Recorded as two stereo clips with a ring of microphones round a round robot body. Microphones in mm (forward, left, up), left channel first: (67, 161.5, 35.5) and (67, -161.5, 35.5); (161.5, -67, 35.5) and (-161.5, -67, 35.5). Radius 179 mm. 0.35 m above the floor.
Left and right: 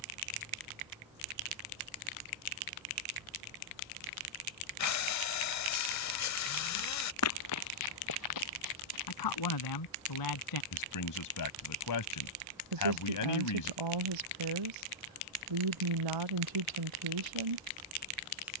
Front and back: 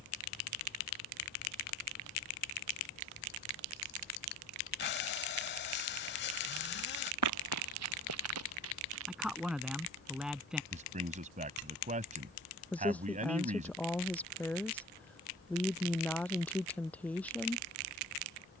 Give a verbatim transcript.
One of them, the lad fin- This brings us back to the question. Is Have this we the any answer reason? To all his prayers? Lead me not into temptation.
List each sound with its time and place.
4.8 s breathing: 55° left
7.2 s running footsteps: 140° left; by 9.1 s 125° left
9.1 s a man speaking: 90° left
10.7 s a man speaking: 110° left
12.7 s a woman speaking: 85° right